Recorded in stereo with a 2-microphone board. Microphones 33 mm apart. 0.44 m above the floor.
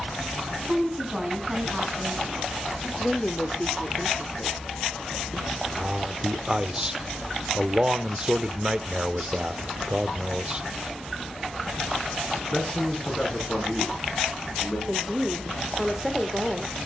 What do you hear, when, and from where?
0.6 s a woman speaking: 5° right (ahead or behind), 4 m
3.0 s a woman speaking: 20° left (ahead or behind), 0.8 m
5.8 s a man speaking: 30° right (ahead or behind), 0.9 m
12.5 s a man speaking: 25° left (ahead or behind), 6.5 m
14.9 s a woman speaking: 10° right (ahead or behind), 1.6 m